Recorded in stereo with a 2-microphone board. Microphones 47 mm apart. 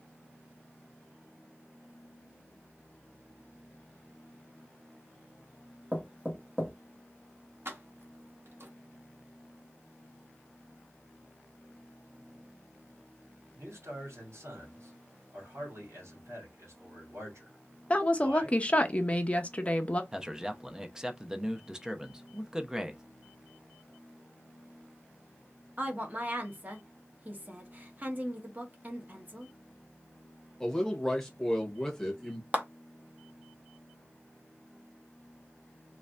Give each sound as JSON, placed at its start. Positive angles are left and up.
{"t": 5.9, "sound": "knocking", "side_deg": -30, "distance_m": 1.1}
{"t": 7.7, "sound": "keys jangling", "side_deg": -55, "distance_m": 0.9}
{"t": 13.6, "sound": "a man speaking", "side_deg": -80, "distance_m": 2.0}
{"t": 17.9, "sound": "a woman speaking", "side_deg": 25, "distance_m": 0.7}
{"t": 20.1, "sound": "a man speaking", "side_deg": -10, "distance_m": 0.5}
{"t": 25.8, "sound": "a woman speaking", "side_deg": -35, "distance_m": 1.2}
{"t": 30.6, "sound": "a man speaking", "side_deg": 10, "distance_m": 1.1}
{"t": 32.5, "sound": "a clap", "side_deg": -35, "distance_m": 0.8}